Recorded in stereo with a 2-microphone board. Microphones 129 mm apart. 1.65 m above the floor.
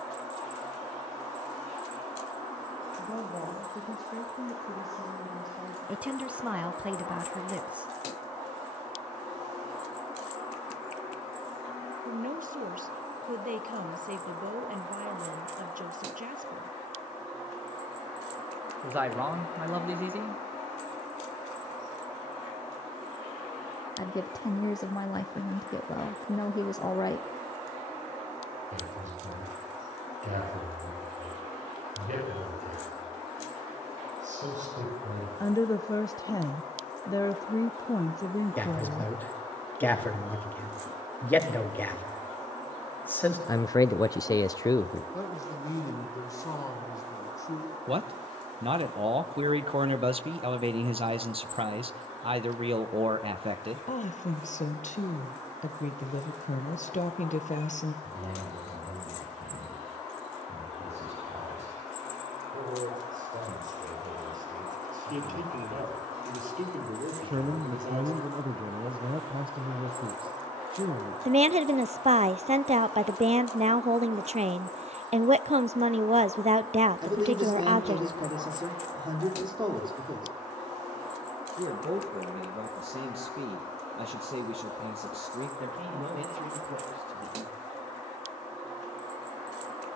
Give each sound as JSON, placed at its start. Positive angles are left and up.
{"t": 3.0, "sound": "a woman speaking", "side_deg": 0, "distance_m": 3.5}
{"t": 5.9, "sound": "a woman speaking", "side_deg": -10, "distance_m": 0.9}
{"t": 12.1, "sound": "a woman speaking", "side_deg": -80, "distance_m": 1.2}
{"t": 18.8, "sound": "a man speaking", "side_deg": -15, "distance_m": 1.6}
{"t": 24.0, "sound": "a woman speaking", "side_deg": 25, "distance_m": 0.8}
{"t": 28.7, "sound": "a man speaking", "side_deg": -65, "distance_m": 8.0}
{"t": 35.4, "sound": "a woman speaking", "side_deg": 30, "distance_m": 0.8}
{"t": 38.6, "sound": "a man speaking", "side_deg": 15, "distance_m": 3.0}
{"t": 43.5, "sound": "a man speaking", "side_deg": 25, "distance_m": 0.5}
{"t": 45.1, "sound": "a man speaking", "side_deg": 25, "distance_m": 2.5}
{"t": 47.9, "sound": "a man speaking", "side_deg": -45, "distance_m": 1.2}
{"t": 53.9, "sound": "a woman speaking", "side_deg": 65, "distance_m": 1.8}
{"t": 58.0, "sound": "a man speaking", "side_deg": -55, "distance_m": 9.0}
{"t": 62.5, "sound": "a man speaking", "side_deg": -80, "distance_m": 5.0}
{"t": 65.1, "sound": "a man speaking", "side_deg": -75, "distance_m": 4.5}
{"t": 67.2, "sound": "a man speaking", "side_deg": -40, "distance_m": 1.3}
{"t": 71.2, "sound": "a woman speaking", "side_deg": -55, "distance_m": 0.6}
{"t": 77.0, "sound": "a man speaking", "side_deg": -35, "distance_m": 3.5}
{"t": 81.6, "sound": "a man speaking", "side_deg": -45, "distance_m": 1.9}
{"t": 85.6, "sound": "a man speaking", "side_deg": -85, "distance_m": 3.5}